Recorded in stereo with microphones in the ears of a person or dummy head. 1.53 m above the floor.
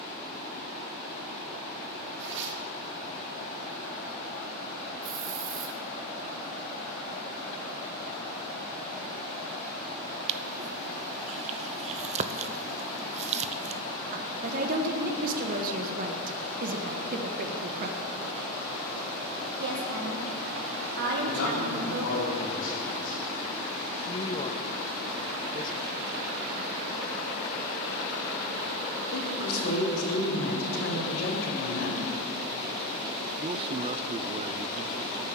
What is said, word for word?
But I don't admit Mister Rosier's right. Isabel hypocritically proud. Yes, Anna. I am Chaplain Roll. You are. Yes. This way is leading to turn the projector on. You also must be aware of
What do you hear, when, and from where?
2.2 s tearing paper: 70° right (ahead or behind), 1.9 m
5.0 s a hiss: 75° right (ahead or behind), 2.5 m
10.3 s crushing: 35° right (ahead or behind), 0.6 m
14.1 s a woman speaking: 50° right (ahead or behind), 1.3 m
19.6 s a woman speaking: 60° right (ahead or behind), 3.5 m
21.3 s a man speaking: 85° left, 4.5 m
24.1 s a woman speaking: 25° left (ahead or behind), 1.5 m
29.1 s a woman speaking: 85° left, 5 m
33.4 s a man speaking: 35° right (ahead or behind), 0.5 m